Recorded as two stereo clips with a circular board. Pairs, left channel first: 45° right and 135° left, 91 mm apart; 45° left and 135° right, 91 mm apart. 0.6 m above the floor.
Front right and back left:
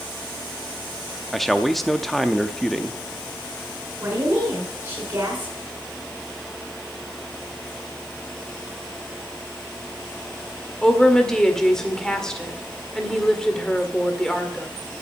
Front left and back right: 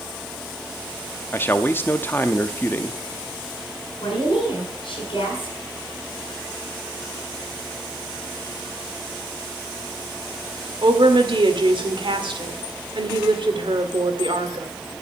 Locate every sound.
1.3 s a man speaking: 40° left, 0.6 m
4.0 s a woman speaking: 75° left, 5 m
10.8 s a woman speaking: 125° right, 1.8 m